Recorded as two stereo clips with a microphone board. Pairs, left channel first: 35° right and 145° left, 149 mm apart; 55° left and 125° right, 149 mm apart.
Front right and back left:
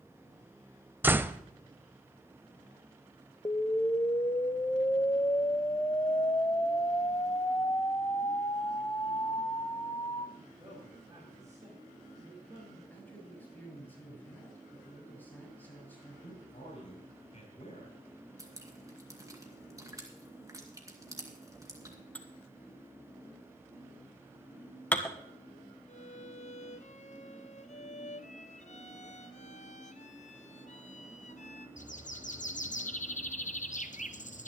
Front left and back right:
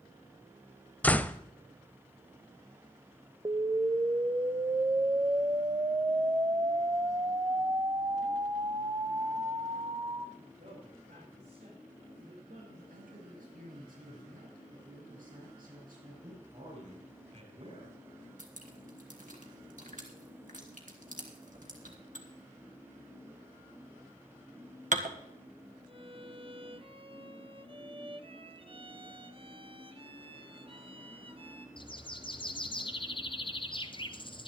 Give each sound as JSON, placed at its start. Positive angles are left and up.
{"t": 1.0, "sound": "a door slam", "azimuth_deg": 105, "distance_m": 0.5}
{"t": 3.5, "sound": "an explosion", "azimuth_deg": -80, "distance_m": 0.5}
{"t": 10.4, "sound": "a man speaking", "azimuth_deg": -145, "distance_m": 4.0}
{"t": 12.9, "sound": "a man speaking", "azimuth_deg": -110, "distance_m": 6.5}
{"t": 16.2, "sound": "a man speaking", "azimuth_deg": -85, "distance_m": 8.5}
{"t": 18.4, "sound": "dripping", "azimuth_deg": -145, "distance_m": 2.5}
{"t": 22.1, "sound": "dishes clattering", "azimuth_deg": -110, "distance_m": 1.5}
{"t": 25.9, "sound": "a violin", "azimuth_deg": -70, "distance_m": 1.0}
{"t": 31.8, "sound": "a bird", "azimuth_deg": 0, "distance_m": 0.9}